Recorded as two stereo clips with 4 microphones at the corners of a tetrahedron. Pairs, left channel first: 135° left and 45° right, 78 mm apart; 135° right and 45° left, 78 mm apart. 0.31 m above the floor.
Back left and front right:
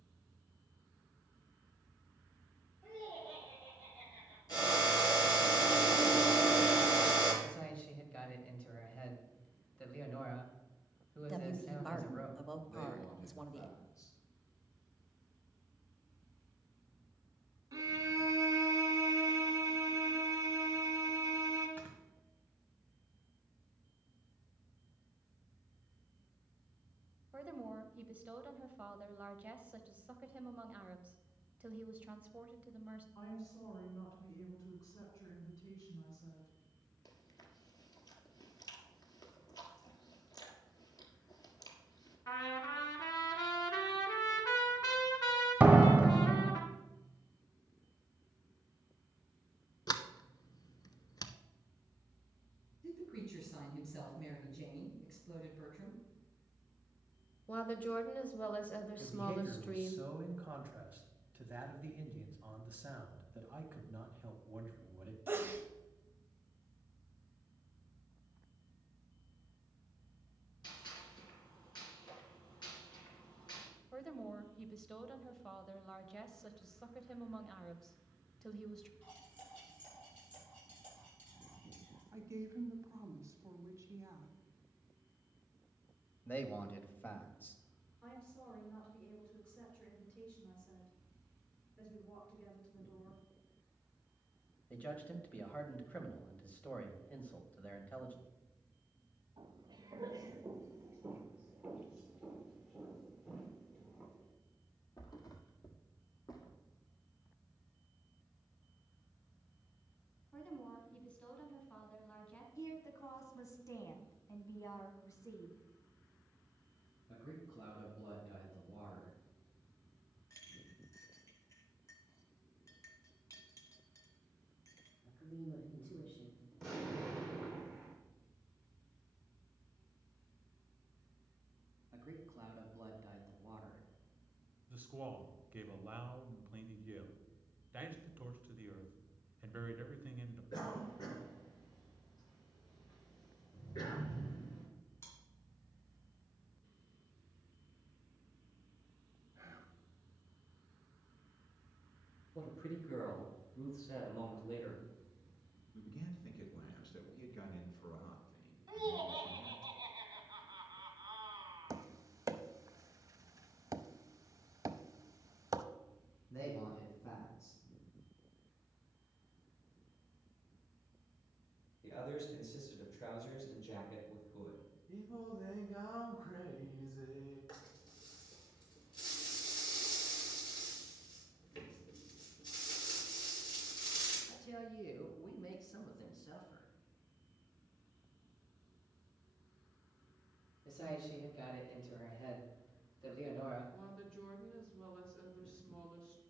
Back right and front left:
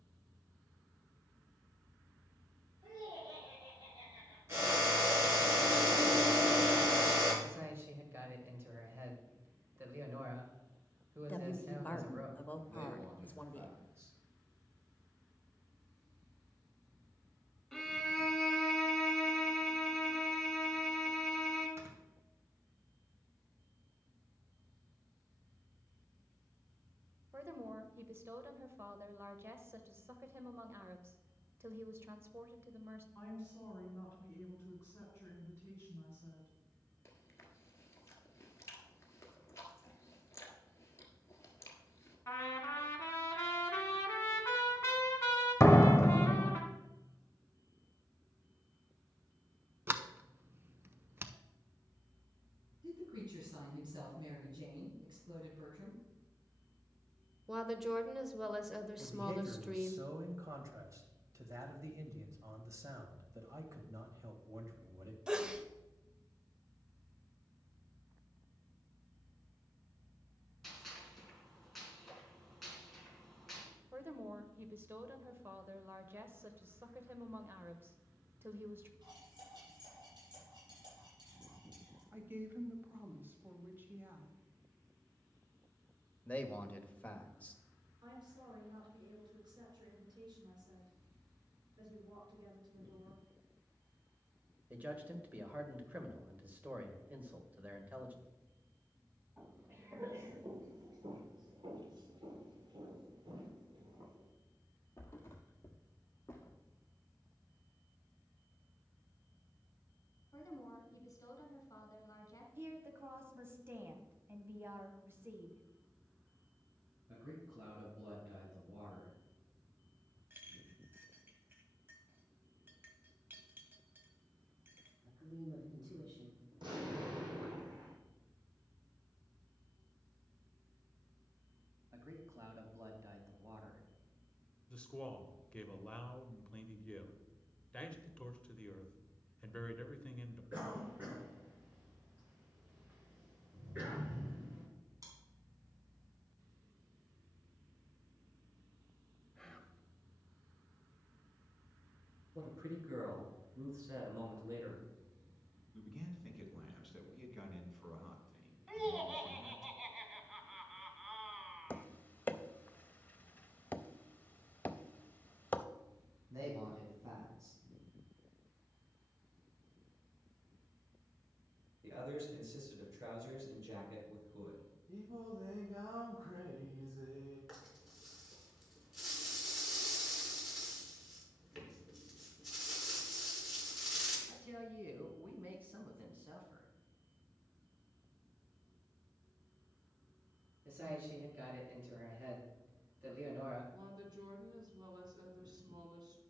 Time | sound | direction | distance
2.8 | laughter | 65° left | 6 m
4.5 | a drill | 100° left | 6 m
7.4 | a man speaking | 75° left | 1.7 m
11.3 | a woman speaking | 135° right | 0.9 m
12.7 | a man speaking | 95° left | 2.5 m
17.7 | a violin | 50° right | 2 m
21.8 | snoring | 80° left | 2 m
27.3 | a woman speaking | 15° left | 1.1 m
33.1 | a woman speaking | 165° left | 3.5 m
37.0 | chewing | 170° left | 1.5 m
42.3 | a trumpet | 170° left | 1.8 m
45.6 | a door slam | 105° right | 1.2 m
49.9 | a sliding door | 105° left | 0.6 m
52.8 | a woman speaking | 55° left | 5 m
57.5 | a woman speaking | 125° left | 0.9 m
59.0 | a man speaking | 20° left | 1.7 m
65.3 | a sneeze | 25° right | 1.0 m
70.6 | a gunshot | 135° left | 4 m
73.9 | a woman speaking | 55° left | 1.1 m
79.0 | cutlery clinking | 65° left | 6 m
82.1 | a woman speaking | 10° right | 1.7 m
86.2 | a man speaking | 175° left | 1.1 m
88.0 | a woman speaking | 60° left | 5.5 m
94.7 | a man speaking | 90° left | 1.5 m
99.4 | footsteps | 25° right | 1.9 m
105.0 | a thud | 170° left | 1.5 m
110.3 | a woman speaking | 155° right | 1.7 m
112.5 | a woman speaking | 100° left | 1.7 m
117.1 | a man speaking | 95° left | 5 m
120.3 | a clink | 100° left | 1.5 m
125.0 | a woman speaking | 65° left | 4.5 m
126.5 | an explosion | 55° left | 4 m
131.9 | a man speaking | straight ahead | 1.8 m
134.7 | a man speaking | 80° right | 1.2 m
140.5 | a cough | 110° left | 4.5 m
145.0 | chewing | 85° left | 3.5 m
149.3 | whispering | 55° right | 1.2 m
152.3 | a man speaking | 95° left | 4 m
155.7 | a man speaking | 135° left | 2.5 m
158.7 | laughter | 40° right | 2 m
161.7 | tapping | 70° right | 0.5 m
166.3 | a man speaking | 90° left | 2.5 m
171.8 | a man speaking | 90° left | 6 m
174.9 | singing | 90° left | 6.5 m
177.5 | a rattle | 130° left | 5 m
184.3 | a woman speaking | 110° left | 2.5 m
190.7 | a man speaking | 105° left | 6 m
193.7 | a woman speaking | 60° left | 3.5 m